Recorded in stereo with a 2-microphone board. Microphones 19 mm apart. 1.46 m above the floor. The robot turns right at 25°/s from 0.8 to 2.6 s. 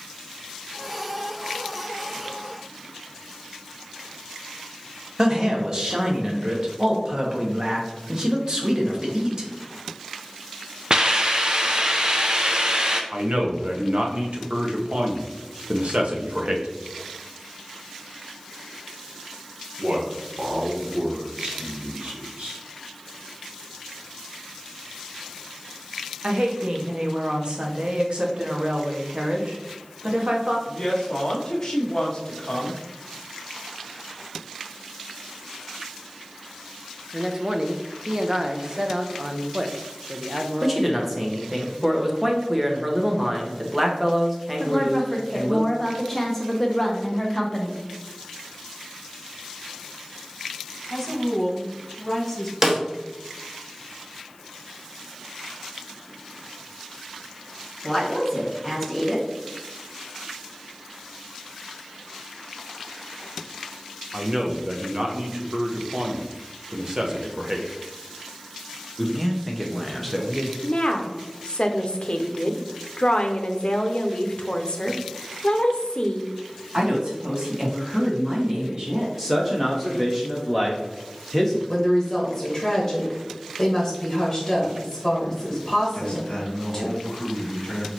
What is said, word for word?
Her hair was shining under it, all purply black, and she looked sweet enough to eat. I know that I do not need to urge upon you the necessity for hate. What foul words he uses. I hate being anywhere on Sunday except in a railway carriage. But if I thought... Yes, Aunt, if she wants to come. The next morning, he and I set out on foot for the Admiral... But she did not say anything, for it was quite clear in her little mind that blackfellows, kangaroos... But Lord Rufford cared more about the chance of a good run in her company. As a rule, rice is good. What was it? Asked Edith. I know that I do not need to urge upon you the necessity for hate. We began to think at last that we had... Now, said Miss Katydid, drawing an azalea leaf towards her, let us see. I don't suppose he ever heard my name as yet. Such an observation of life. Tis... When the results are tragic, they must be hushed up as far as is possible. As that an old who returned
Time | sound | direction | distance
5.2 | a man speaking | 35° right (ahead or behind) | 1.2 m
10.9 | a hiss | 35° right (ahead or behind) | 0.5 m
13.1 | a man speaking | 70° right (ahead or behind) | 0.8 m
19.8 | a man speaking | 70° right (ahead or behind) | 1.4 m
26.2 | a woman speaking | 50° right (ahead or behind) | 1.0 m
30.7 | a woman speaking | 30° left (ahead or behind) | 1.1 m
37.1 | a man speaking | 30° right (ahead or behind) | 0.5 m
40.6 | a man speaking | 5° right (ahead or behind) | 0.9 m
44.6 | a woman speaking | 10° left (ahead or behind) | 0.9 m
50.9 | a woman speaking | 5° left (ahead or behind) | 1.5 m
52.6 | a snare drum | 15° right (ahead or behind) | 1.0 m
57.8 | a woman speaking | centre (ahead or behind) | 2 m
64.1 | a man speaking | 30° right (ahead or behind) | 0.7 m
69.0 | a man speaking | centre (ahead or behind) | 0.9 m
70.6 | a woman speaking | 55° left (ahead or behind) | 0.6 m
76.7 | a woman speaking | 40° right (ahead or behind) | 1.6 m
79.2 | a man speaking | 10° right (ahead or behind) | 0.6 m
81.7 | a woman speaking | 5° left (ahead or behind) | 1.2 m
85.9 | a man speaking | 45° left (ahead or behind) | 1.7 m